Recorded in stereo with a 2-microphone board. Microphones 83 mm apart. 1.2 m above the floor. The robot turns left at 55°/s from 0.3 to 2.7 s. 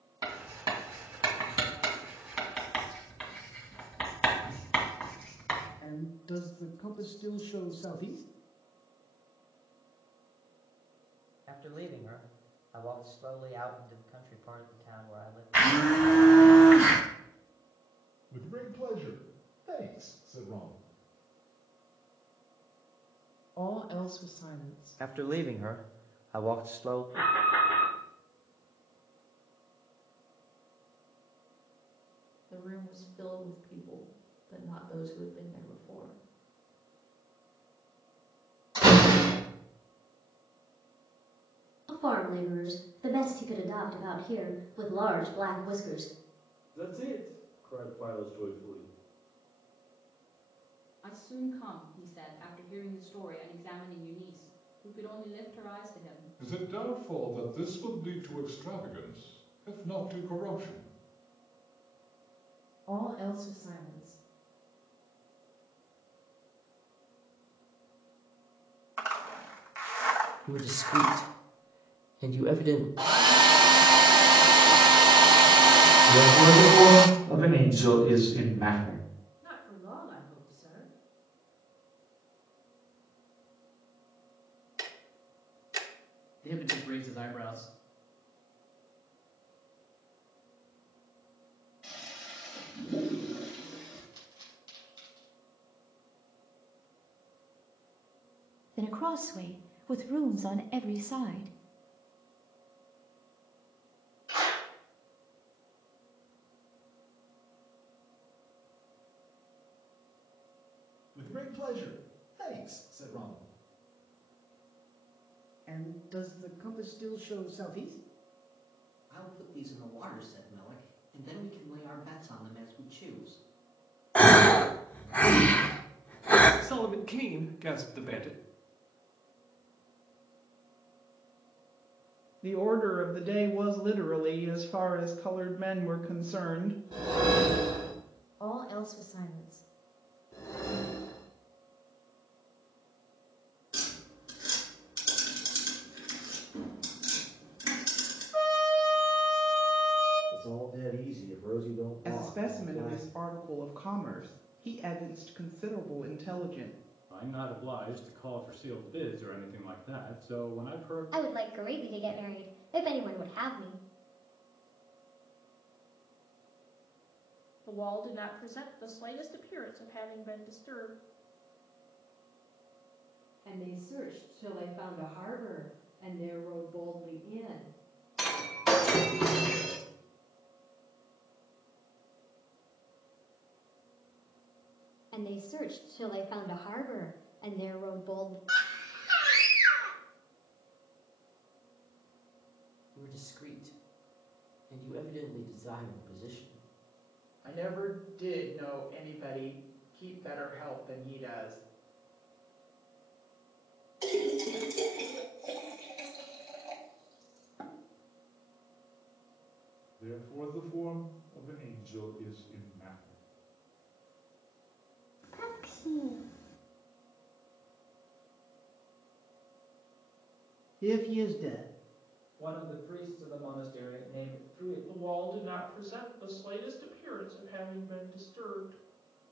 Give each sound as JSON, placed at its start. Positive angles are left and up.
{"t": 0.2, "sound": "writing", "side_deg": -50, "distance_m": 2.0}
{"t": 5.8, "sound": "a man speaking", "side_deg": 70, "distance_m": 0.9}
{"t": 11.5, "sound": "a man speaking", "side_deg": -50, "distance_m": 1.2}
{"t": 15.5, "sound": "a blender", "side_deg": -20, "distance_m": 2.0}
{"t": 18.3, "sound": "a man speaking", "side_deg": -40, "distance_m": 0.9}
{"t": 23.6, "sound": "a woman speaking", "side_deg": 80, "distance_m": 0.9}
{"t": 25.0, "sound": "a man speaking", "side_deg": -30, "distance_m": 0.6}
{"t": 27.1, "sound": "an alarm", "side_deg": -60, "distance_m": 4.0}
{"t": 32.5, "sound": "a woman speaking", "side_deg": 0, "distance_m": 1.6}
{"t": 38.8, "sound": "a door slam", "side_deg": -75, "distance_m": 3.5}
{"t": 41.9, "sound": "a woman speaking", "side_deg": -60, "distance_m": 1.6}
{"t": 46.8, "sound": "a man speaking", "side_deg": -45, "distance_m": 4.0}
{"t": 51.0, "sound": "a woman speaking", "side_deg": 10, "distance_m": 1.1}
{"t": 56.4, "sound": "a man speaking", "side_deg": -10, "distance_m": 3.0}
{"t": 62.9, "sound": "a woman speaking", "side_deg": -50, "distance_m": 1.3}
{"t": 69.0, "sound": "a zipper", "side_deg": -25, "distance_m": 1.1}
{"t": 70.5, "sound": "a man speaking", "side_deg": -45, "distance_m": 0.7}
{"t": 73.0, "sound": "a hair dryer", "side_deg": -65, "distance_m": 0.6}
{"t": 76.1, "sound": "a man speaking", "side_deg": -55, "distance_m": 2.5}
{"t": 79.4, "sound": "a woman speaking", "side_deg": -50, "distance_m": 3.0}
{"t": 84.8, "sound": "ticking", "side_deg": -45, "distance_m": 0.5}
{"t": 86.4, "sound": "a man speaking", "side_deg": 25, "distance_m": 1.4}
{"t": 91.8, "sound": "a toilet flushing", "side_deg": -5, "distance_m": 3.5}
{"t": 94.1, "sound": "a pop", "side_deg": -80, "distance_m": 4.0}
{"t": 98.8, "sound": "a woman speaking", "side_deg": -25, "distance_m": 0.6}
{"t": 104.3, "sound": "a clap", "side_deg": -85, "distance_m": 3.5}
{"t": 111.2, "sound": "a man speaking", "side_deg": -55, "distance_m": 2.5}
{"t": 115.7, "sound": "a man speaking", "side_deg": -20, "distance_m": 1.3}
{"t": 119.1, "sound": "a man speaking", "side_deg": -45, "distance_m": 2.5}
{"t": 124.2, "sound": "a gasp", "side_deg": 20, "distance_m": 0.6}
{"t": 126.6, "sound": "a man speaking", "side_deg": -5, "distance_m": 1.0}
{"t": 132.4, "sound": "a woman speaking", "side_deg": -15, "distance_m": 0.6}
{"t": 136.9, "sound": "a whoosh", "side_deg": -65, "distance_m": 2.0}
{"t": 138.4, "sound": "a woman speaking", "side_deg": 60, "distance_m": 0.8}
{"t": 140.3, "sound": "a whoosh", "side_deg": 40, "distance_m": 0.8}
{"t": 143.7, "sound": "tapping", "side_deg": -60, "distance_m": 2.5}
{"t": 148.3, "sound": "a trumpet", "side_deg": 0, "distance_m": 3.0}
{"t": 150.3, "sound": "a man speaking", "side_deg": -5, "distance_m": 3.5}
{"t": 152.1, "sound": "a woman speaking", "side_deg": -20, "distance_m": 0.6}
{"t": 157.1, "sound": "a man speaking", "side_deg": -55, "distance_m": 1.7}
{"t": 161.1, "sound": "a woman speaking", "side_deg": -60, "distance_m": 0.9}
{"t": 167.7, "sound": "a woman speaking", "side_deg": 40, "distance_m": 0.8}
{"t": 173.4, "sound": "a woman speaking", "side_deg": -80, "distance_m": 1.6}
{"t": 178.2, "sound": "breaking glass", "side_deg": 5, "distance_m": 1.1}
{"t": 185.1, "sound": "a woman speaking", "side_deg": 60, "distance_m": 0.7}
{"t": 188.5, "sound": "a scream", "side_deg": -45, "distance_m": 1.0}
{"t": 192.9, "sound": "a man speaking", "side_deg": -45, "distance_m": 2.5}
{"t": 197.4, "sound": "a woman speaking", "side_deg": -65, "distance_m": 3.0}
{"t": 204.0, "sound": "a splash", "side_deg": -45, "distance_m": 1.5}
{"t": 210.0, "sound": "a man speaking", "side_deg": 0, "distance_m": 3.0}
{"t": 215.2, "sound": "a child speaking", "side_deg": 35, "distance_m": 0.7}
{"t": 220.8, "sound": "a man speaking", "side_deg": -15, "distance_m": 0.8}
{"t": 222.4, "sound": "a man speaking", "side_deg": -80, "distance_m": 3.5}
{"t": 224.9, "sound": "a woman speaking", "side_deg": -75, "distance_m": 2.5}